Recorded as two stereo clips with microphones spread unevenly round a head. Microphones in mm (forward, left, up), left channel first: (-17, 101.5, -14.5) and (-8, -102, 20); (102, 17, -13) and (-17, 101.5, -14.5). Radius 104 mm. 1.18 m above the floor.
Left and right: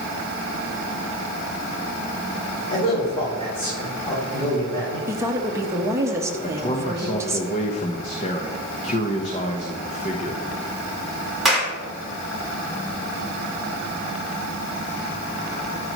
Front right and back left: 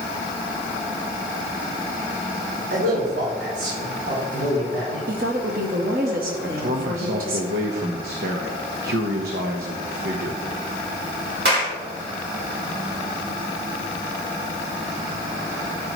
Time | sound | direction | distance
2.7 | a man speaking | 160° left | 4.5 m
5.1 | a woman speaking | 165° right | 1.7 m
6.4 | a man speaking | 150° left | 1.1 m
11.4 | a clap | 175° right | 3 m